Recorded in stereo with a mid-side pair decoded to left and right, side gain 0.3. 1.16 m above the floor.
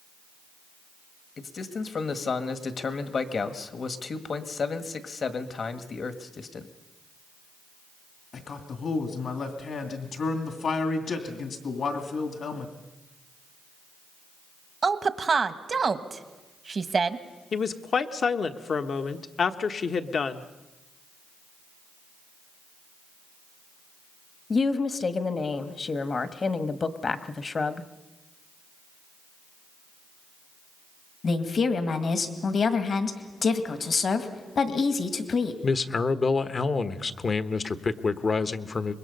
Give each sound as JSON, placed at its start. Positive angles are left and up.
{"t": 1.4, "sound": "a man speaking", "azimuth_deg": 60, "distance_m": 1.7}
{"t": 8.3, "sound": "a man speaking", "azimuth_deg": 70, "distance_m": 2.5}
{"t": 14.8, "sound": "a woman speaking", "azimuth_deg": -50, "distance_m": 1.3}
{"t": 17.5, "sound": "a woman speaking", "azimuth_deg": 60, "distance_m": 1.2}
{"t": 24.5, "sound": "a woman speaking", "azimuth_deg": 50, "distance_m": 1.4}
{"t": 31.2, "sound": "a woman speaking", "azimuth_deg": 65, "distance_m": 2.0}
{"t": 35.6, "sound": "a man speaking", "azimuth_deg": 50, "distance_m": 1.1}